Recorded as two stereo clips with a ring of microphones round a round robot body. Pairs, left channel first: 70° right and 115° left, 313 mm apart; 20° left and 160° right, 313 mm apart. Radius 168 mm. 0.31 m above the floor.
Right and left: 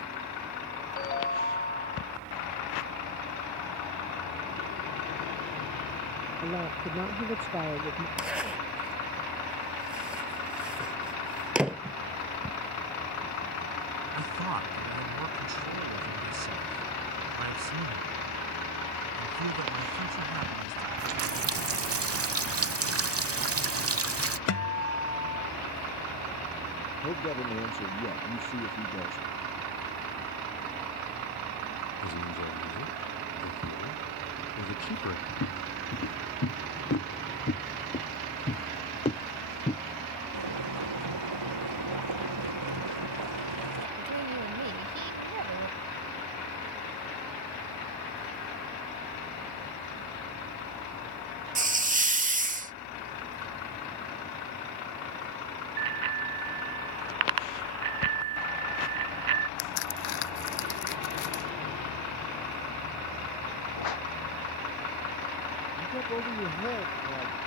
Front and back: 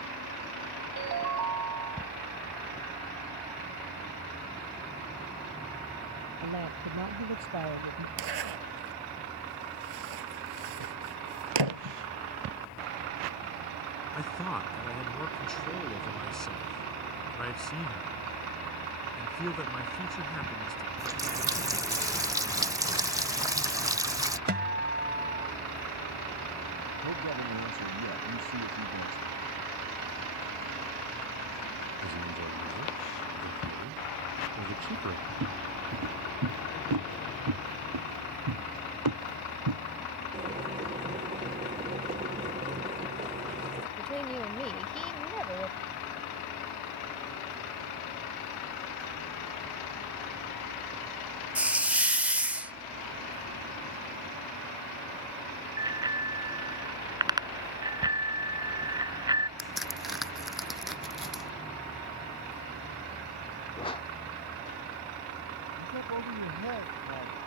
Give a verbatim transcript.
Love could not have expired with me. I thought that I had more control over myself. I have seen it. I feel that my future happiness Don't get an answer yet. You see if he does it. Does he enjoy music, the theater, or the cheaper? Between you and me, he never... Over your head, like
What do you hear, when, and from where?
1.0 s a ringtone: 130° right
6.4 s a woman speaking: 165° right
8.2 s a zipper: 160° right
14.2 s a man speaking: 110° left
21.0 s a running tap: 125° left
24.5 s a guitar: 100° right
27.0 s a man speaking: 140° right
32.0 s a man speaking: 110° right
35.3 s footsteps: 115° right; by 39.8 s 145° right
40.3 s boiling: 135° left
44.0 s a woman speaking: 110° left
51.5 s a hiss: 120° left
55.8 s a bicycle bell: 125° left
59.6 s a crack: 70° right
63.8 s a whoosh: 50° right
65.8 s a man speaking: 145° right